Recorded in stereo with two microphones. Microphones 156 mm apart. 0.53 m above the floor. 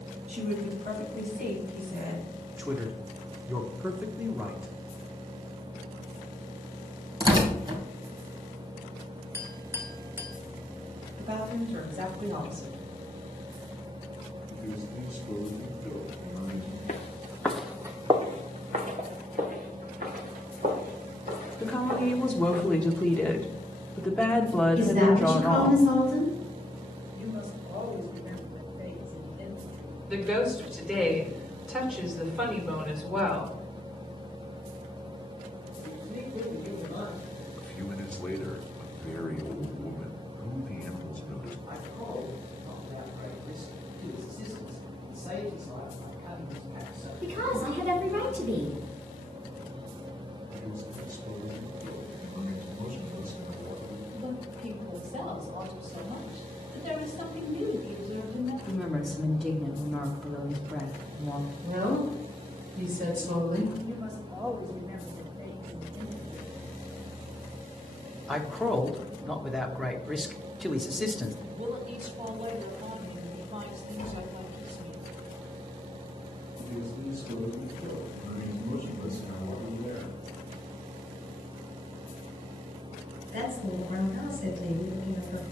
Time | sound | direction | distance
0.3 | a woman speaking | 50° right (ahead or behind) | 3 m
2.6 | a man speaking | 10° right (ahead or behind) | 0.8 m
7.2 | tearing paper | 30° right (ahead or behind) | 1.4 m
9.3 | a clink | 15° right (ahead or behind) | 1.1 m
11.2 | a woman speaking | 40° right (ahead or behind) | 2.5 m
14.5 | a man speaking | 55° right (ahead or behind) | 2.5 m
16.9 | footsteps | 50° left (ahead or behind) | 0.9 m
21.6 | a woman speaking | 5° left (ahead or behind) | 1.0 m
24.8 | a woman speaking | 60° right (ahead or behind) | 3.5 m
27.1 | a woman speaking | 30° right (ahead or behind) | 3 m
30.1 | a woman speaking | 5° right (ahead or behind) | 2 m
35.8 | a man speaking | 60° right (ahead or behind) | 4 m
37.6 | a man speaking | 10° left (ahead or behind) | 0.9 m
41.6 | a man speaking | 25° right (ahead or behind) | 2.5 m
47.2 | a woman speaking | 50° right (ahead or behind) | 4.5 m
50.5 | a man speaking | 60° right (ahead or behind) | 2.5 m
54.1 | a woman speaking | 40° right (ahead or behind) | 2.5 m
58.7 | a woman speaking | centre (ahead or behind) | 1.0 m
61.6 | a woman speaking | 60° right (ahead or behind) | 3.5 m
63.8 | a woman speaking | 20° right (ahead or behind) | 1.2 m
68.3 | a man speaking | centre (ahead or behind) | 0.9 m
71.4 | a woman speaking | 45° right (ahead or behind) | 1.5 m
74.0 | tapping | 50° left (ahead or behind) | 1.3 m
76.6 | a man speaking | 40° right (ahead or behind) | 3.5 m
83.3 | a woman speaking | 65° right (ahead or behind) | 3.5 m